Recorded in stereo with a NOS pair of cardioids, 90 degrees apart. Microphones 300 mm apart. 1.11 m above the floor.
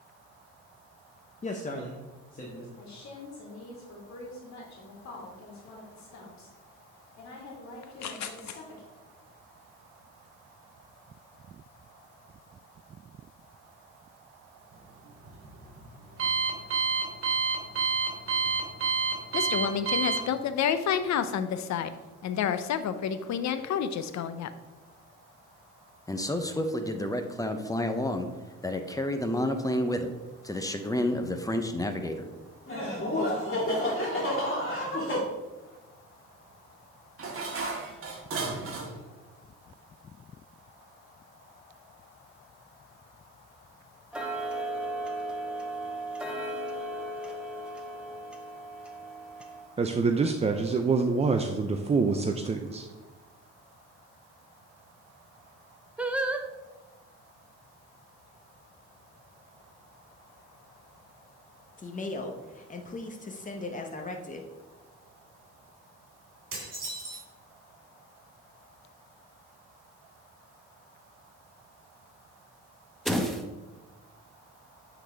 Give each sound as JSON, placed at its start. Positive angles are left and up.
{"t": 1.4, "sound": "a man speaking", "azimuth_deg": 25, "distance_m": 0.6}
{"t": 2.8, "sound": "a woman speaking", "azimuth_deg": 65, "distance_m": 2.0}
{"t": 7.8, "sound": "tearing paper", "azimuth_deg": 65, "distance_m": 0.7}
{"t": 14.7, "sound": "an alarm clock", "azimuth_deg": -45, "distance_m": 2.5}
{"t": 19.3, "sound": "a woman speaking", "azimuth_deg": 65, "distance_m": 0.6}
{"t": 26.1, "sound": "a man speaking", "azimuth_deg": 10, "distance_m": 0.6}
{"t": 32.7, "sound": "laughter", "azimuth_deg": 30, "distance_m": 2.5}
{"t": 37.2, "sound": "dishes clattering", "azimuth_deg": -45, "distance_m": 1.5}
{"t": 44.1, "sound": "ticking", "azimuth_deg": -5, "distance_m": 1.0}
{"t": 49.8, "sound": "a man speaking", "azimuth_deg": -20, "distance_m": 0.5}
{"t": 56.0, "sound": "singing", "azimuth_deg": -5, "distance_m": 0.6}
{"t": 61.8, "sound": "a woman speaking", "azimuth_deg": 25, "distance_m": 0.9}
{"t": 66.5, "sound": "dishes clattering", "azimuth_deg": -45, "distance_m": 3.0}
{"t": 73.1, "sound": "a door slam", "azimuth_deg": 0, "distance_m": 0.8}